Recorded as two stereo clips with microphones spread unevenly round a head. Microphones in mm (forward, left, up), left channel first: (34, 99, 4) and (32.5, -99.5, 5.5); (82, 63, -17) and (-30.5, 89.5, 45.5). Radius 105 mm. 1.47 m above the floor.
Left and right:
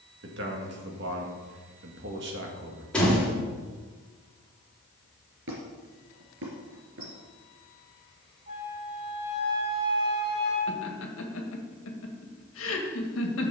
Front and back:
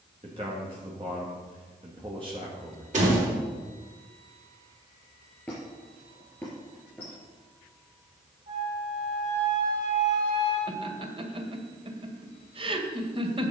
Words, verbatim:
it down onto the bottom, and pull a sack over.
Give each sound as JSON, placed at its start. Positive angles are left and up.
{"t": 0.2, "sound": "a man speaking", "azimuth_deg": -130, "distance_m": 1.9}
{"t": 2.9, "sound": "a door slam", "azimuth_deg": 175, "distance_m": 2.5}
{"t": 5.5, "sound": "a squeak", "azimuth_deg": -110, "distance_m": 3.0}
{"t": 8.5, "sound": "a flute", "azimuth_deg": -150, "distance_m": 5.5}
{"t": 10.7, "sound": "laughter", "azimuth_deg": 125, "distance_m": 2.0}